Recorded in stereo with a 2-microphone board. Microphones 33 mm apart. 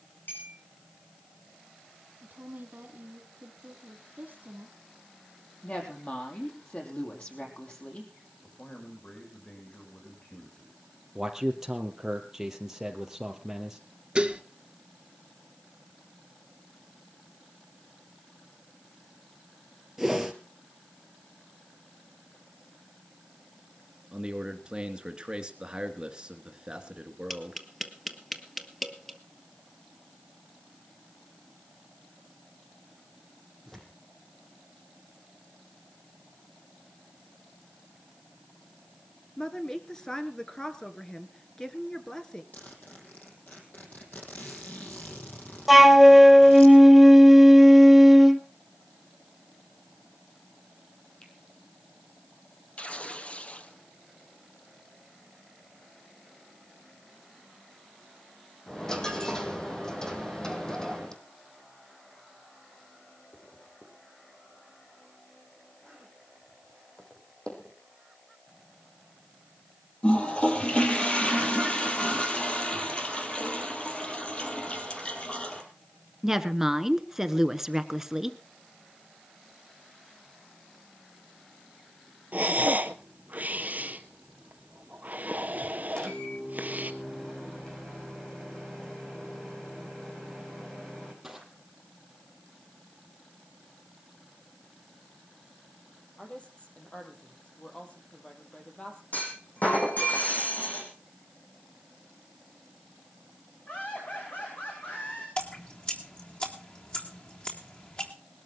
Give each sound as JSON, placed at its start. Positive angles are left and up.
{"t": 0.3, "sound": "a clink", "side_deg": 80, "distance_m": 6.0}
{"t": 2.2, "sound": "a woman speaking", "side_deg": -65, "distance_m": 3.5}
{"t": 5.6, "sound": "a woman speaking", "side_deg": 45, "distance_m": 5.0}
{"t": 8.4, "sound": "a man speaking", "side_deg": 40, "distance_m": 7.5}
{"t": 11.2, "sound": "a man speaking", "side_deg": -15, "distance_m": 2.5}
{"t": 14.2, "sound": "dishes clattering", "side_deg": -30, "distance_m": 1.1}
{"t": 20.0, "sound": "a whoosh", "side_deg": -10, "distance_m": 2.0}
{"t": 24.1, "sound": "a man speaking", "side_deg": -25, "distance_m": 1.8}
{"t": 27.3, "sound": "tapping", "side_deg": 5, "distance_m": 1.5}
{"t": 33.6, "sound": "tearing paper", "side_deg": 10, "distance_m": 5.0}
{"t": 39.4, "sound": "a woman speaking", "side_deg": 20, "distance_m": 1.5}
{"t": 42.5, "sound": "a zipper", "side_deg": 55, "distance_m": 4.5}
{"t": 45.7, "sound": "a flute", "side_deg": -5, "distance_m": 0.7}
{"t": 51.2, "sound": "a finger snap", "side_deg": 30, "distance_m": 2.5}
{"t": 52.8, "sound": "tearing paper", "side_deg": 40, "distance_m": 1.3}
{"t": 58.7, "sound": "a dropped coin", "side_deg": 20, "distance_m": 2.5}
{"t": 63.3, "sound": "a zipper", "side_deg": 30, "distance_m": 5.0}
{"t": 70.0, "sound": "a toilet flushing", "side_deg": 35, "distance_m": 3.5}
{"t": 76.2, "sound": "a woman speaking", "side_deg": -15, "distance_m": 1.1}
{"t": 82.3, "sound": "breathing", "side_deg": -50, "distance_m": 1.3}
{"t": 85.9, "sound": "a microwave", "side_deg": 25, "distance_m": 5.5}
{"t": 91.2, "sound": "crushing", "side_deg": -10, "distance_m": 3.0}
{"t": 96.2, "sound": "a woman speaking", "side_deg": 30, "distance_m": 3.5}
{"t": 99.1, "sound": "a clunk", "side_deg": 50, "distance_m": 6.0}
{"t": 103.7, "sound": "laughter", "side_deg": 70, "distance_m": 8.0}
{"t": 105.4, "sound": "dripping", "side_deg": 35, "distance_m": 3.5}